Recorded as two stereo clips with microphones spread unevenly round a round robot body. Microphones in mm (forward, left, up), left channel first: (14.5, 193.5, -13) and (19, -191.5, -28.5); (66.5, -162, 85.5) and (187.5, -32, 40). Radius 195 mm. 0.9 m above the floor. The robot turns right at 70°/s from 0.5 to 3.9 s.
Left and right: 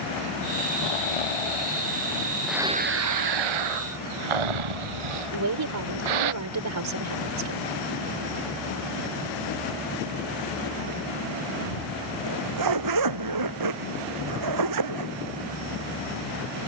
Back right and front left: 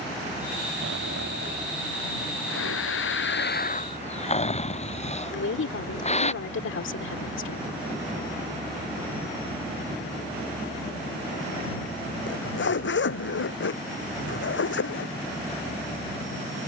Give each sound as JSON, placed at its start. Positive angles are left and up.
{"t": 0.8, "sound": "snoring", "azimuth_deg": 60}
{"t": 5.3, "sound": "a woman speaking", "azimuth_deg": -140}
{"t": 12.3, "sound": "a zipper", "azimuth_deg": -130}